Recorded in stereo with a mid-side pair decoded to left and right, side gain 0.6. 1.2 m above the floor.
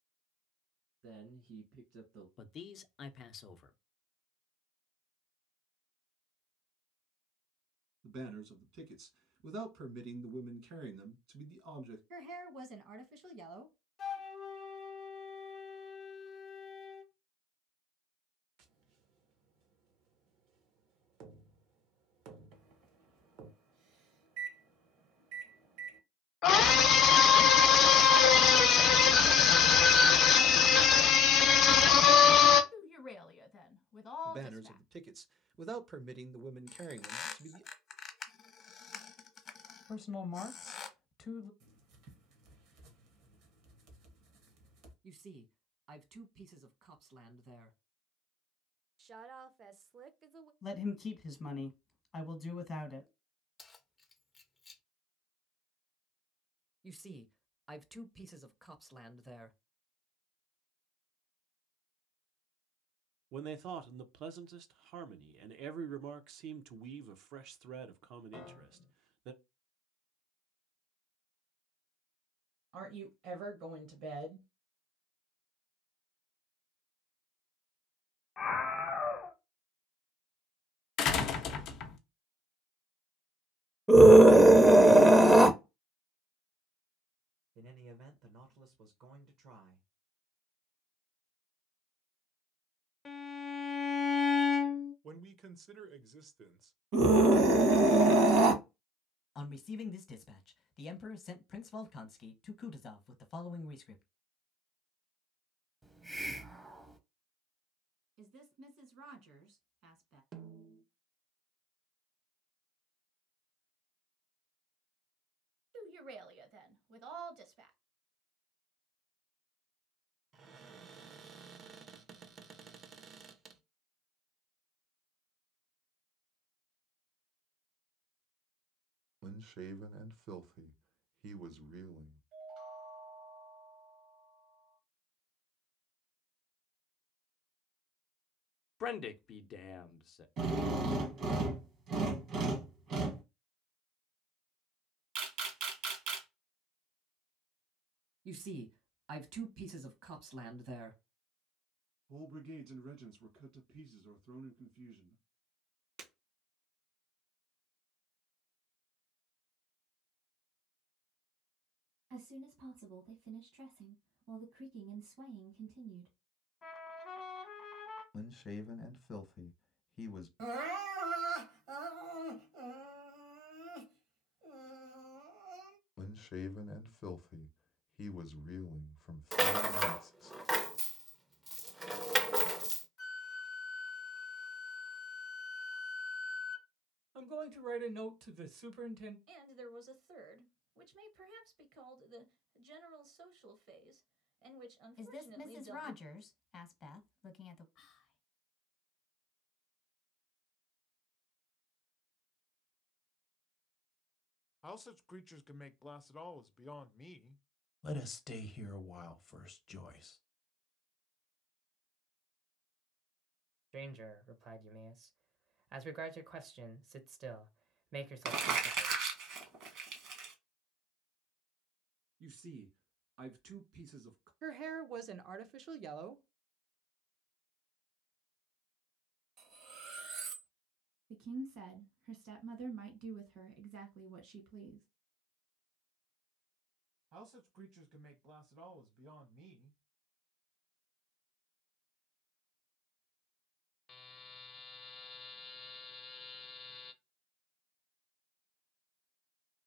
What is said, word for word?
Then he picked up the. But these I pass over. The banners of the pickets, without permitting the women carrying them to be the object. Her hair was an artificial yellow. Euralia, then, with all the banners of the pickets, without permitting the women carrying them to be the. Personal marks to. You see, I've two pieces of copse land there. Shot off as slick as a. Let him keep his money. I will do without it. You see, I've two pieces of copse land there. When they thought in the pleasantest harmony, and every remark seemed to weave a fresh thread of common interest, that. Aren't you ever going to bed? In any event, the Nautilus was going to try. When we consider existence. On receiving this dispatch, the Emperor sent Prince Volkonsky to Kutuzov with the following rescript. Is this Missus Rogers? Asked Beth. To Euralia, then, with all dispatch. Unshaven and filthy, he was reeling. Brendick be damned, said. You see, I've two pieces of copse land there. Whole brigades and regiments were cut to pieces or thrown in confusion. As soon as possible, they finished dressing, while the creaking and swaying continued. Unshaven and filthy, he was. Unshaven and filthy, he was reeling from fear masks. I'm going to write a note to the superintendent. And there was a third, which may perhaps be called the general social phase, and which unfortunately... Is this Missus Rogers? Asked Beth, looking at the... How such creatures can make glass at all is beyond me. Let us stay here a while first, Joyce. Stranger, replied Eumaeus. As regards your question, sit still. Make yourself comfortable. You see, I've two pieces of... Her hair was an artificial yellow. The king said her stepmother might do with her exactly what she pleased. How such creatures can make glass at all is beyond me.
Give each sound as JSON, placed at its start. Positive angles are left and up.
{"t": 1.0, "sound": "a man speaking", "azimuth_deg": -65, "distance_m": 1.3}
{"t": 2.4, "sound": "a man speaking", "azimuth_deg": 45, "distance_m": 0.5}
{"t": 8.0, "sound": "a man speaking", "azimuth_deg": -65, "distance_m": 1.3}
{"t": 12.1, "sound": "a woman speaking", "azimuth_deg": -60, "distance_m": 1.1}
{"t": 14.0, "sound": "a flute", "azimuth_deg": 40, "distance_m": 0.6}
{"t": 18.6, "sound": "tapping", "azimuth_deg": -65, "distance_m": 0.7}
{"t": 22.5, "sound": "a microwave", "azimuth_deg": -70, "distance_m": 1.0}
{"t": 26.4, "sound": "a scream", "azimuth_deg": 60, "distance_m": 0.7}
{"t": 32.7, "sound": "a woman speaking", "azimuth_deg": 45, "distance_m": 0.9}
{"t": 34.2, "sound": "a man speaking", "azimuth_deg": -30, "distance_m": 0.5}
{"t": 36.7, "sound": "a squeak", "azimuth_deg": 45, "distance_m": 0.9}
{"t": 39.9, "sound": "a woman speaking", "azimuth_deg": 40, "distance_m": 0.9}
{"t": 41.6, "sound": "writing", "azimuth_deg": -70, "distance_m": 1.0}
{"t": 45.0, "sound": "a man speaking", "azimuth_deg": -55, "distance_m": 0.9}
{"t": 49.0, "sound": "a woman speaking", "azimuth_deg": -40, "distance_m": 0.5}
{"t": 50.6, "sound": "a man speaking", "azimuth_deg": 40, "distance_m": 0.9}
{"t": 53.6, "sound": "keys jangling", "azimuth_deg": 25, "distance_m": 0.5}
{"t": 56.8, "sound": "a man speaking", "azimuth_deg": -10, "distance_m": 0.6}
{"t": 63.3, "sound": "a man speaking", "azimuth_deg": -65, "distance_m": 0.5}
{"t": 68.3, "sound": "a piano", "azimuth_deg": 50, "distance_m": 0.8}
{"t": 72.7, "sound": "a woman speaking", "azimuth_deg": -70, "distance_m": 1.0}
{"t": 78.4, "sound": "a scream", "azimuth_deg": 35, "distance_m": 0.8}
{"t": 81.0, "sound": "a door slam", "azimuth_deg": 60, "distance_m": 0.6}
{"t": 83.9, "sound": "a scream", "azimuth_deg": -10, "distance_m": 0.5}
{"t": 87.5, "sound": "a man speaking", "azimuth_deg": -65, "distance_m": 0.8}
{"t": 93.0, "sound": "a violin", "azimuth_deg": 25, "distance_m": 0.6}
{"t": 95.0, "sound": "a man speaking", "azimuth_deg": -45, "distance_m": 0.6}
{"t": 96.9, "sound": "a scream", "azimuth_deg": -70, "distance_m": 1.2}
{"t": 99.3, "sound": "a man speaking", "azimuth_deg": 45, "distance_m": 0.9}
{"t": 105.8, "sound": "a hiss", "azimuth_deg": -10, "distance_m": 0.6}
{"t": 108.2, "sound": "a woman speaking", "azimuth_deg": -65, "distance_m": 1.2}
{"t": 110.3, "sound": "a snare drum", "azimuth_deg": -40, "distance_m": 0.6}
{"t": 115.7, "sound": "a woman speaking", "azimuth_deg": -60, "distance_m": 0.9}
{"t": 120.3, "sound": "a cupboard door", "azimuth_deg": -45, "distance_m": 0.6}
{"t": 129.2, "sound": "a man speaking", "azimuth_deg": -60, "distance_m": 0.7}
{"t": 132.3, "sound": "a chime", "azimuth_deg": -60, "distance_m": 0.9}
{"t": 138.8, "sound": "a man speaking", "azimuth_deg": 50, "distance_m": 0.6}
{"t": 140.4, "sound": "a drill", "azimuth_deg": -50, "distance_m": 0.9}
{"t": 145.2, "sound": "a camera shutter", "azimuth_deg": -70, "distance_m": 1.3}
{"t": 148.2, "sound": "a man speaking", "azimuth_deg": -70, "distance_m": 1.2}
{"t": 152.1, "sound": "a man speaking", "azimuth_deg": -70, "distance_m": 1.3}
{"t": 156.0, "sound": "breaking glass", "azimuth_deg": -70, "distance_m": 1.4}
{"t": 162.1, "sound": "a woman speaking", "azimuth_deg": -70, "distance_m": 1.2}
{"t": 166.6, "sound": "a trumpet", "azimuth_deg": 40, "distance_m": 1.0}
{"t": 168.1, "sound": "a man speaking", "azimuth_deg": 40, "distance_m": 0.9}
{"t": 170.4, "sound": "crying", "azimuth_deg": -70, "distance_m": 1.0}
{"t": 176.0, "sound": "a man speaking", "azimuth_deg": 40, "distance_m": 0.7}
{"t": 179.3, "sound": "a rattle", "azimuth_deg": -15, "distance_m": 0.5}
{"t": 183.0, "sound": "a flute", "azimuth_deg": 55, "distance_m": 0.6}
{"t": 187.2, "sound": "a man speaking", "azimuth_deg": -65, "distance_m": 0.8}
{"t": 189.3, "sound": "a woman speaking", "azimuth_deg": -65, "distance_m": 0.9}
{"t": 195.0, "sound": "a woman speaking", "azimuth_deg": 40, "distance_m": 0.9}
{"t": 197.8, "sound": "whispering", "azimuth_deg": 55, "distance_m": 0.7}
{"t": 204.6, "sound": "a man speaking", "azimuth_deg": 20, "distance_m": 0.5}
{"t": 207.8, "sound": "a man speaking", "azimuth_deg": 40, "distance_m": 0.8}
{"t": 213.7, "sound": "a man speaking", "azimuth_deg": -50, "distance_m": 0.7}
{"t": 218.2, "sound": "crumpling", "azimuth_deg": -60, "distance_m": 1.1}
{"t": 222.2, "sound": "a man speaking", "azimuth_deg": -70, "distance_m": 1.4}
{"t": 224.4, "sound": "a woman speaking", "azimuth_deg": -55, "distance_m": 0.5}
{"t": 229.4, "sound": "cutlery clinking", "azimuth_deg": -65, "distance_m": 0.9}
{"t": 231.1, "sound": "a woman speaking", "azimuth_deg": -65, "distance_m": 1.2}
{"t": 237.1, "sound": "a man speaking", "azimuth_deg": -65, "distance_m": 1.0}
{"t": 243.9, "sound": "a buzzer", "azimuth_deg": 30, "distance_m": 0.7}